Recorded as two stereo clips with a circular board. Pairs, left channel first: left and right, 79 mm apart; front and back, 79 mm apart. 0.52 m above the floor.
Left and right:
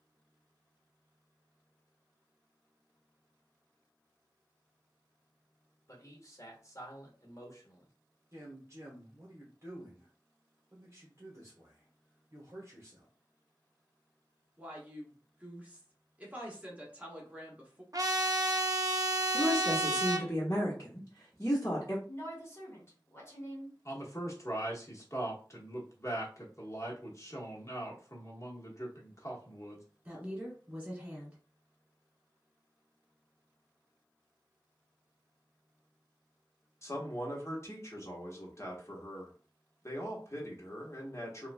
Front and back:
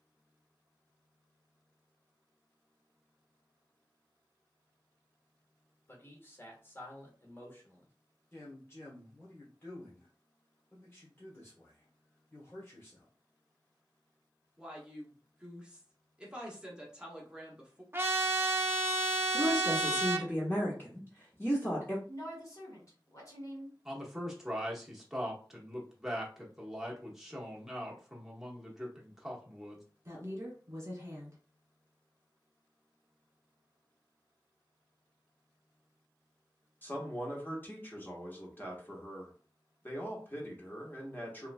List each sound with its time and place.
5.9 s a man speaking: 55° left, 1.2 m
8.3 s a man speaking: 50° right, 1.2 m
14.6 s a woman speaking: 120° right, 0.9 m
17.9 s a trumpet: 120° right, 0.5 m
19.3 s a woman speaking: 55° left, 1.3 m
22.1 s a woman speaking: 40° left, 1.5 m
23.9 s a man speaking: 100° left, 0.9 m
30.1 s a woman speaking: 155° right, 1.6 m
36.8 s a man speaking: 55° left, 1.1 m